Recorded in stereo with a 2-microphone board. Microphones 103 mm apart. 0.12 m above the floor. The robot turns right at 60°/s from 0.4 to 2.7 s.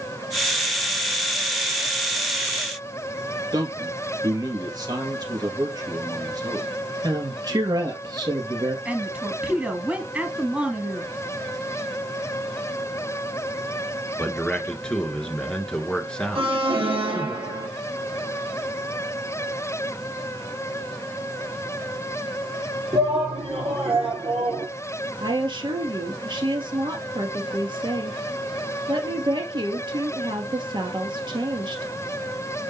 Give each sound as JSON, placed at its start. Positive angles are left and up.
{"t": 3.5, "sound": "a man speaking", "side_deg": -40, "distance_m": 3.5}
{"t": 7.0, "sound": "a man speaking", "side_deg": -40, "distance_m": 3.0}
{"t": 8.8, "sound": "a woman speaking", "side_deg": -15, "distance_m": 1.4}
{"t": 14.2, "sound": "a man speaking", "side_deg": 10, "distance_m": 1.6}
{"t": 16.4, "sound": "an alarm", "side_deg": -60, "distance_m": 4.5}
{"t": 22.9, "sound": "a shout", "side_deg": -70, "distance_m": 4.0}
{"t": 25.2, "sound": "a woman speaking", "side_deg": -50, "distance_m": 2.0}